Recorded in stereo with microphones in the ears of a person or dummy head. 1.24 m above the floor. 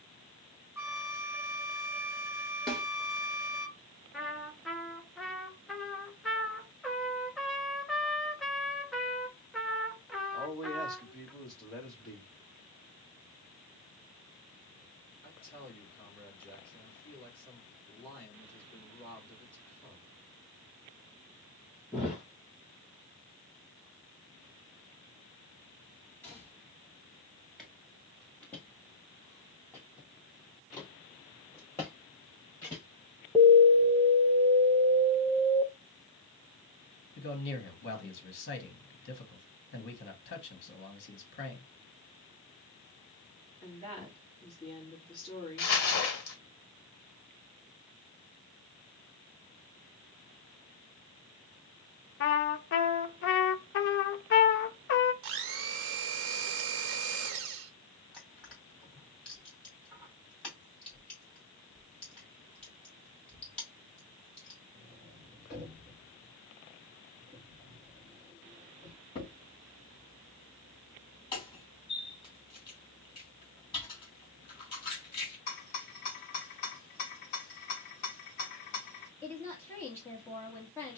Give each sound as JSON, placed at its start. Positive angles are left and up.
{"t": 0.8, "sound": "a flute", "side_deg": -10, "distance_m": 0.5}
{"t": 2.7, "sound": "a snare drum", "side_deg": 5, "distance_m": 2.5}
{"t": 4.1, "sound": "a trumpet", "side_deg": 0, "distance_m": 0.8}
{"t": 10.3, "sound": "a man speaking", "side_deg": 5, "distance_m": 3.0}
{"t": 15.2, "sound": "a man speaking", "side_deg": 10, "distance_m": 3.0}
{"t": 21.9, "sound": "a thud", "side_deg": 5, "distance_m": 4.0}
{"t": 26.2, "sound": "a gunshot", "side_deg": 15, "distance_m": 2.5}
{"t": 27.6, "sound": "footsteps", "side_deg": 5, "distance_m": 1.4}
{"t": 33.4, "sound": "an alarm", "side_deg": 5, "distance_m": 0.8}
{"t": 37.2, "sound": "a man speaking", "side_deg": 55, "distance_m": 1.5}
{"t": 43.6, "sound": "a woman speaking", "side_deg": 25, "distance_m": 3.5}
{"t": 45.6, "sound": "crumpling", "side_deg": 50, "distance_m": 1.3}
{"t": 52.2, "sound": "a trumpet", "side_deg": 55, "distance_m": 0.5}
{"t": 55.2, "sound": "a blender", "side_deg": -55, "distance_m": 0.5}
{"t": 58.1, "sound": "crushing", "side_deg": 10, "distance_m": 2.0}
{"t": 64.7, "sound": "a sliding door", "side_deg": 0, "distance_m": 3.5}
{"t": 69.2, "sound": "a crack", "side_deg": 25, "distance_m": 3.0}
{"t": 75.5, "sound": "a rattle", "side_deg": 40, "distance_m": 1.0}
{"t": 79.2, "sound": "a woman speaking", "side_deg": 15, "distance_m": 1.8}